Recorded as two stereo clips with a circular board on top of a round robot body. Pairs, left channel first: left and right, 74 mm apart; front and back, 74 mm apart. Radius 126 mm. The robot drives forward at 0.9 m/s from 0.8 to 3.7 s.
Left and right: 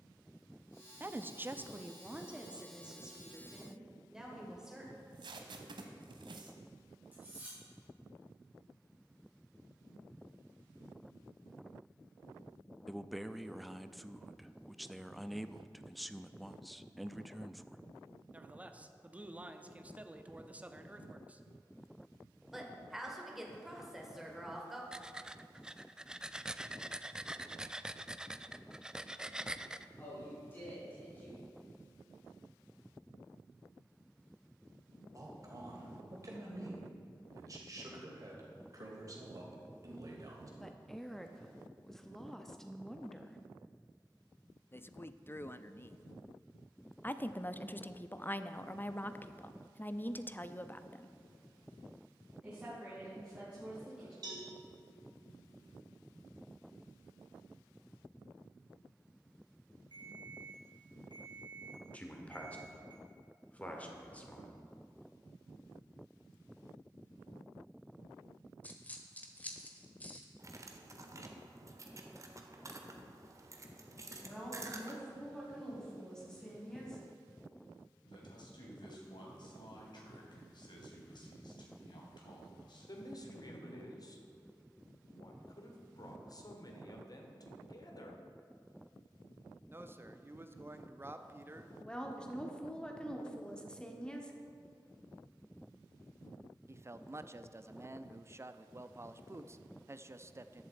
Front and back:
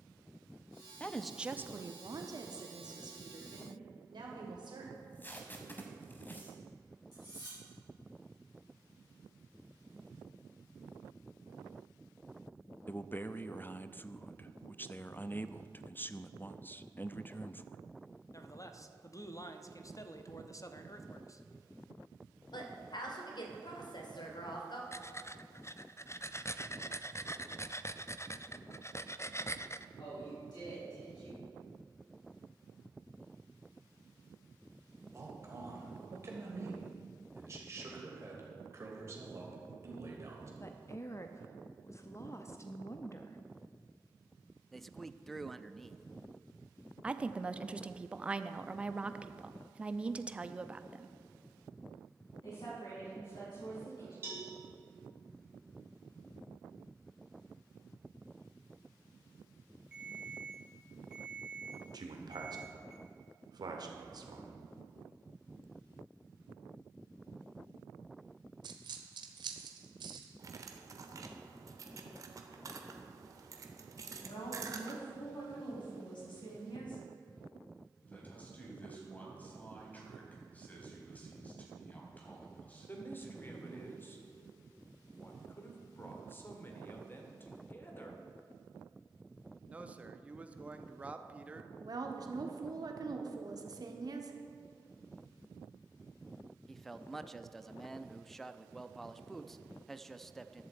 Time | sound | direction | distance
1.0 | a woman speaking | 55° right | 0.8 m
4.9 | tape being pulled | 65° right | 0.7 m
7.1 | cutlery clinking | 20° right | 5.5 m
12.9 | a man speaking | straight ahead | 0.7 m
18.3 | a man speaking | 25° right | 0.9 m
22.5 | a woman speaking | 5° right | 2.5 m
24.9 | breathing | 15° right | 0.6 m
30.0 | a man speaking | 25° left | 4.5 m
35.1 | a man speaking | 130° right | 3 m
40.6 | a woman speaking | 10° left | 0.8 m
44.7 | a man speaking | 85° left | 0.6 m
47.0 | a woman speaking | 125° left | 0.7 m
52.4 | a woman speaking | 15° right | 5.5 m
54.2 | a cowbell | 120° right | 3.5 m
59.9 | a ringtone | 100° right | 3.5 m
61.9 | a man speaking | 160° left | 1.9 m
68.6 | a dropped coin | 160° left | 1.1 m
70.4 | cutlery clinking | 135° right | 1.2 m
74.2 | a woman speaking | 10° left | 4.5 m
78.0 | a man speaking | 70° left | 3.5 m
82.9 | a man speaking | 60° left | 2 m
89.7 | a man speaking | 120° right | 1.0 m
91.8 | a woman speaking | 170° left | 1.7 m
96.7 | a man speaking | 85° right | 0.7 m